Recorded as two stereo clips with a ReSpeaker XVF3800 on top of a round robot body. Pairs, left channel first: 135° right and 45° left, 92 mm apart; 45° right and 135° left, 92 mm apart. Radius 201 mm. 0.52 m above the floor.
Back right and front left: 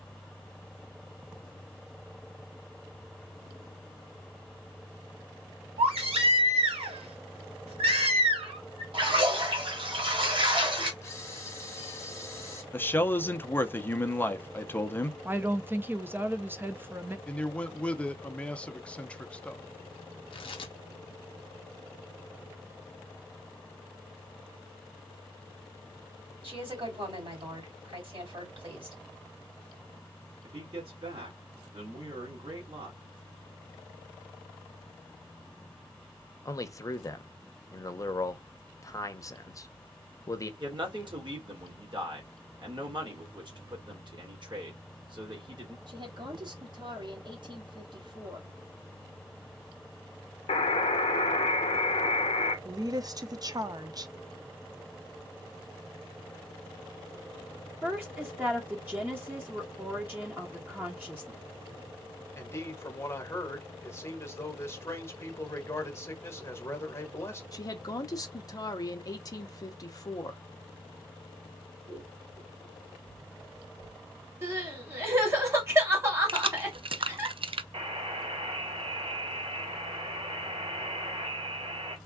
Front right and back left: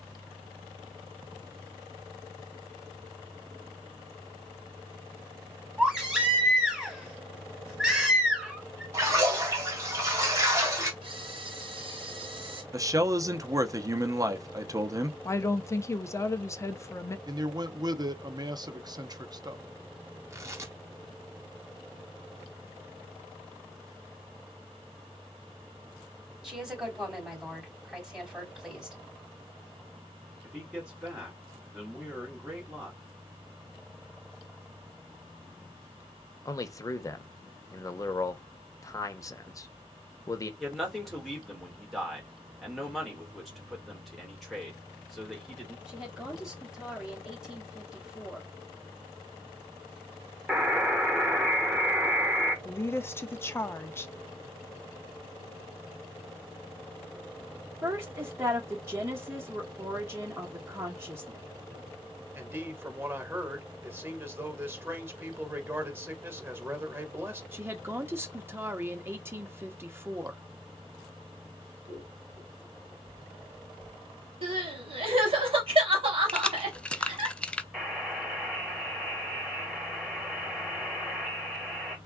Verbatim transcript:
A shell isn't worth a human life, I told him. I don't think he was out of his head for a minute. And there went with it a mass of eccentric stuff. She is a good woman, my lord, cried Sanford, pleased. If he gets back, then we are in great luck. Only through them, in the literal time sense. Will the... He had nothing to leave them when he died, and no money with which to put them to any trade, so that he didn't... She had gone to Scutari in eighteen fifty-four. Lead us to the charge. First is that of the genesis or origin of the consciousness. Indeed, from what I heard, it seemed as though this strange people regarded sickness as rather a blessing. She had gone to Scutari in eighteen fifty-four. Oh, God!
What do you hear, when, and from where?
5.8 s a baby crying: 50° left, 1.4 m
8.9 s a splash: 80° left, 1.2 m
11.0 s a camera shutter: 165° left, 0.8 m
12.7 s a man speaking: 170° left, 0.8 m
15.2 s a woman speaking: 10° right, 0.7 m
17.3 s a man speaking: 155° left, 0.9 m
20.3 s tearing paper: 165° right, 0.6 m
26.4 s a woman speaking: 50° left, 2.5 m
30.4 s a man speaking: 55° left, 1.7 m
36.5 s a man speaking: 90° right, 0.8 m
40.6 s a man speaking: 45° left, 1.8 m
45.9 s a woman speaking: 55° left, 1.7 m
50.5 s a buzzer: 140° right, 0.6 m
52.6 s a woman speaking: 15° left, 0.9 m
57.8 s a woman speaking: 95° left, 1.3 m
62.3 s a man speaking: 175° right, 1.4 m
67.5 s a woman speaking: 170° right, 0.8 m
71.9 s scissors: 65° left, 2.5 m
74.4 s crying: 110° left, 0.7 m
76.3 s keys jangling: 35° left, 0.5 m
77.7 s a buzzer: 50° left, 2.5 m